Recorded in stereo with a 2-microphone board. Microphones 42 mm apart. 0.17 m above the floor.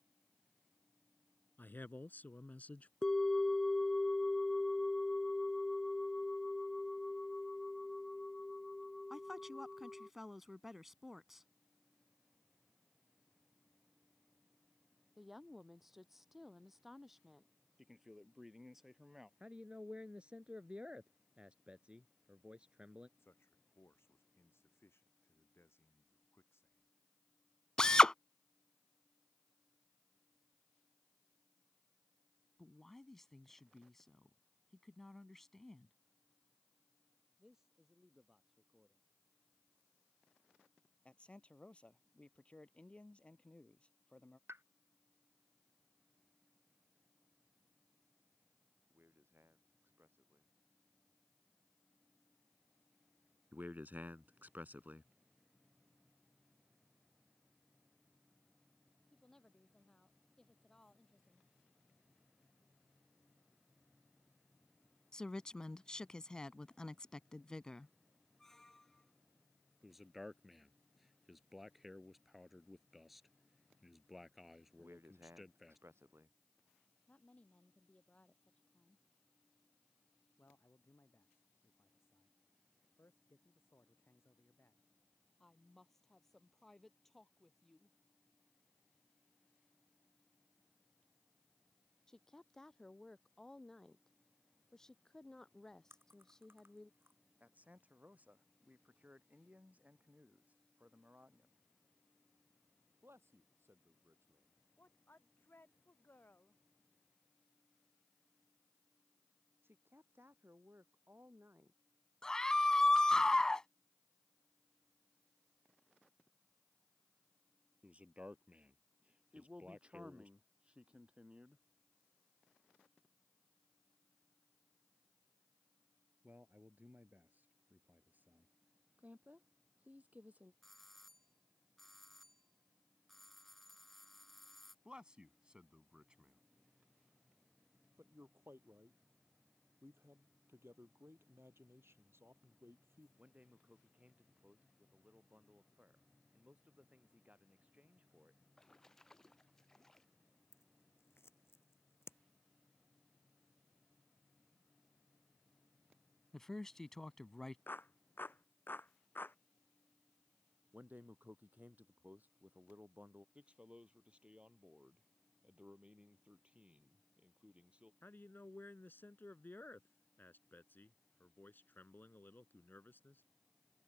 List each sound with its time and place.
1.6 s a man speaking: 50° left (ahead or behind); by 2.9 s 35° left (ahead or behind)
3.0 s a bell: 15° left (ahead or behind)
9.1 s a woman speaking: 5° right (ahead or behind)
15.2 s a woman speaking: 5° right (ahead or behind)
17.8 s a man speaking: 10° right (ahead or behind)
19.4 s a man speaking: 25° right (ahead or behind)
23.2 s a man speaking: 75° left (ahead or behind)
27.8 s a drill: 20° left (ahead or behind)
32.6 s a man speaking: 10° left (ahead or behind)
37.4 s a man speaking: 10° right (ahead or behind)
41.0 s a man speaking: 30° left (ahead or behind)
44.5 s a pop: 80° right
48.9 s a man speaking: 70° right (ahead or behind)
53.5 s a man speaking: 45° right (ahead or behind)
59.1 s a woman speaking: 10° left (ahead or behind)
65.1 s a woman speaking: 20° left (ahead or behind)
68.4 s a squeak: 10° left (ahead or behind)
69.8 s a man speaking: 5° right (ahead or behind)
74.8 s a man speaking: 85° right
77.1 s a woman speaking: 30° left (ahead or behind)
80.4 s a man speaking: 75° left (ahead or behind)
85.4 s a woman speaking: 5° left (ahead or behind)
92.1 s a woman speaking: 10° left (ahead or behind)
95.9 s chewing: 65° right (ahead or behind)
97.4 s a man speaking: 40° right (ahead or behind)
103.0 s a man speaking: 80° right
104.8 s a woman speaking: 55° left (ahead or behind)
109.6 s a woman speaking: 65° right (ahead or behind)
112.2 s a scream: 15° left (ahead or behind)
117.8 s a man speaking: 30° right (ahead or behind)
119.3 s a man speaking: 25° right (ahead or behind)
126.2 s a man speaking: 45° right (ahead or behind)
129.0 s a woman speaking: 40° right (ahead or behind)
130.6 s a doorbell: 5° left (ahead or behind)
134.8 s a man speaking: 20° right (ahead or behind)
138.0 s a man speaking: 75° right (ahead or behind)
143.2 s a man speaking: 35° right (ahead or behind)
148.6 s a splash: 10° left (ahead or behind)
150.5 s scissors: 70° left (ahead or behind)
156.3 s a man speaking: 10° left (ahead or behind)
157.7 s a clap: 50° left (ahead or behind)
160.7 s a man speaking: 45° right (ahead or behind)
163.3 s a man speaking: 30° right (ahead or behind)
168.0 s a man speaking: 55° left (ahead or behind)